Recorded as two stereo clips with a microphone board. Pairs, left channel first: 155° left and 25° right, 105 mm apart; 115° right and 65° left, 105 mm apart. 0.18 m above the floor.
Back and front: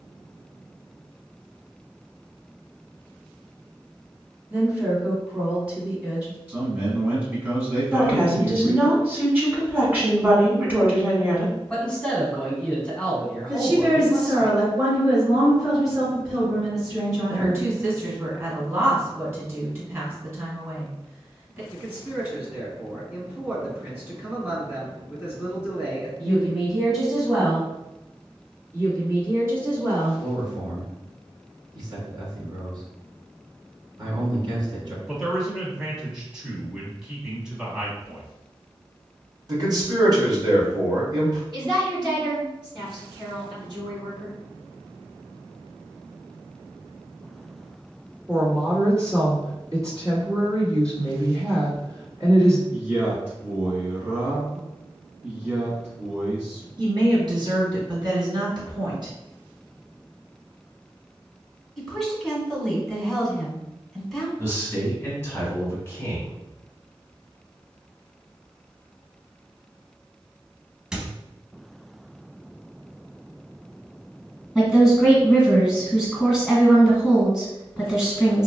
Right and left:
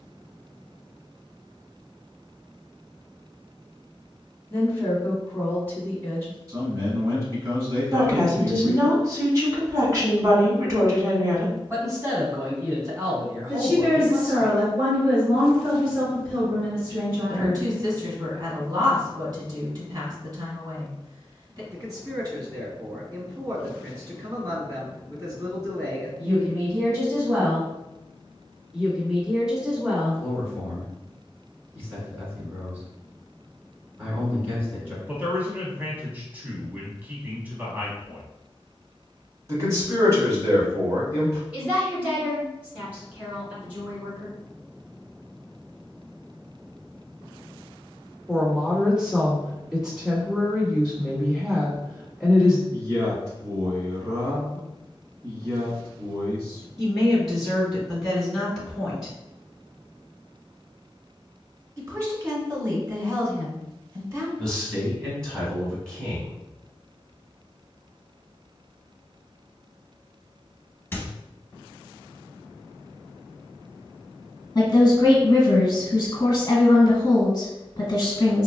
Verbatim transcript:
Then Ferko crawled to the edge of... Some men went because they thought sarcasm does not suit your complexion, Bunny, retorted Henrietta. But instead of going Edith to Albany or But she bears a sorrow like one who has long felt herself a pilgrim in a strange land. But her two sisters were at a loss what to do to pass the time away. The conspirators, therefore, implored the prince to come among them with as little delay as... You can meet here just as well. You can meet here just as well. Full reform, he said to Betsy Rose. I only guessed at... But there is an advantage, too, in keeping to the high point. The conspirators, therefore, imp... Is that your dagger? Snaps Carol at the jewelry worker. For a moderate sum, its temporary use may be had, and it is... Я твой раб, я твой... He may have deserved it, but that is not the point. He pushed against the leaf that held him, and found... The state and title of a king. Like those great rivers whose course everyone beholds, but their springs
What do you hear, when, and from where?
4.5 s a woman speaking: 75° right, 1.1 m
6.5 s a man speaking: 45° left, 1.5 m
7.9 s a woman speaking: 35° left, 1.3 m
11.7 s a man speaking: 85° left, 1.1 m
13.5 s a woman speaking: 15° left, 2.0 m
17.3 s a woman speaking: 35° left, 1.5 m
21.7 s a man speaking: 35° left, 1.8 m
26.2 s a woman speaking: 55° left, 1.5 m
28.7 s a woman speaking: 10° right, 1.4 m
30.1 s a man speaking: 5° left, 1.8 m
35.1 s a man speaking: 40° left, 1.0 m
39.5 s a man speaking: 15° left, 1.7 m
41.5 s a woman speaking: 5° right, 1.8 m
48.3 s a woman speaking: 10° right, 1.3 m
52.7 s a man speaking: 35° left, 1.8 m
56.8 s a woman speaking: 20° right, 2.0 m
61.8 s a woman speaking: 70° left, 1.3 m
64.4 s a man speaking: 170° left, 1.4 m
70.9 s a squeak: 95° right, 0.6 m
74.5 s a woman speaking: 100° right, 1.4 m